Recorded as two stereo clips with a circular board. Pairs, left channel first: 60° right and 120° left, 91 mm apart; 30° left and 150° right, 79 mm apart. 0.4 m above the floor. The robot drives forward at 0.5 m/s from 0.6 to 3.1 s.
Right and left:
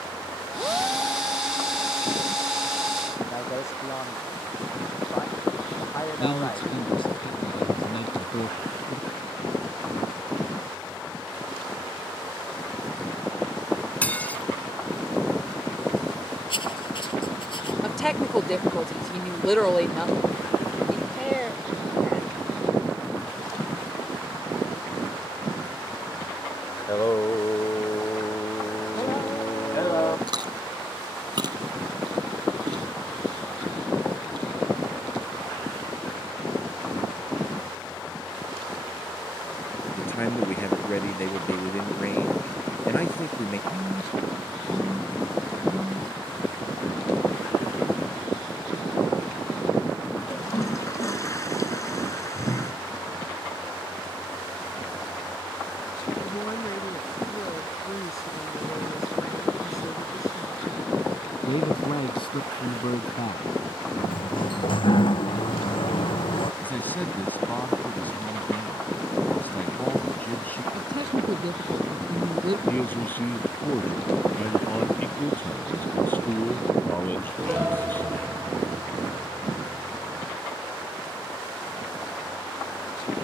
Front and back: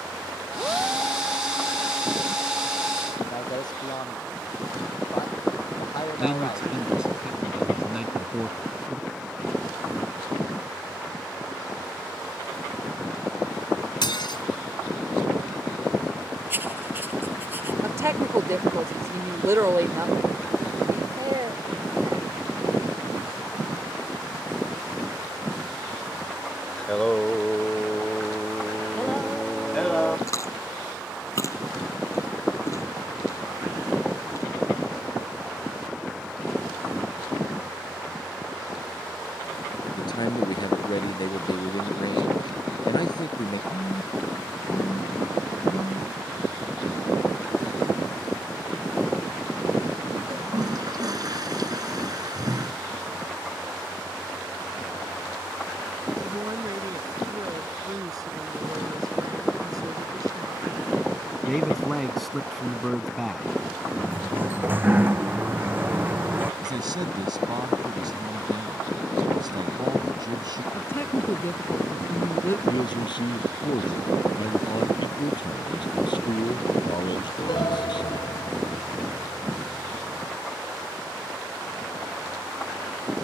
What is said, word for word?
Now there's beyond five. Higher now right. Of technical difficulties, you mean literally nothing. Be fair. Hello. Hello. The time that we have it ready, they will be within range, and I think we make. Gave a flag slipped from the bird's back. As I said this, Bob put his hand down. As I hauled the jib ship with technical difficulty, he has received closure and on equal terms in school, college, and society.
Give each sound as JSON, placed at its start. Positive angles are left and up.
{"t": 3.3, "sound": "a man speaking", "azimuth_deg": 0}
{"t": 6.2, "sound": "a man speaking", "azimuth_deg": -70}
{"t": 14.0, "sound": "dishes clattering", "azimuth_deg": 15}
{"t": 16.5, "sound": "writing", "azimuth_deg": -85}
{"t": 17.8, "sound": "a woman speaking", "azimuth_deg": -145}
{"t": 21.1, "sound": "a woman speaking", "azimuth_deg": -150}
{"t": 26.8, "sound": "singing", "azimuth_deg": -45}
{"t": 30.3, "sound": "chewing", "azimuth_deg": 80}
{"t": 40.0, "sound": "a man speaking", "azimuth_deg": 5}
{"t": 43.7, "sound": "a phone buzzing", "azimuth_deg": 60}
{"t": 50.3, "sound": "a toilet flushing", "azimuth_deg": -115}
{"t": 56.2, "sound": "a woman speaking", "azimuth_deg": -110}
{"t": 61.5, "sound": "a man speaking", "azimuth_deg": -60}
{"t": 64.0, "sound": "a sliding door", "azimuth_deg": -85}
{"t": 66.6, "sound": "a man speaking", "azimuth_deg": -130}
{"t": 70.7, "sound": "a woman speaking", "azimuth_deg": 90}
{"t": 72.7, "sound": "a man speaking", "azimuth_deg": 10}
{"t": 77.4, "sound": "a piano", "azimuth_deg": 55}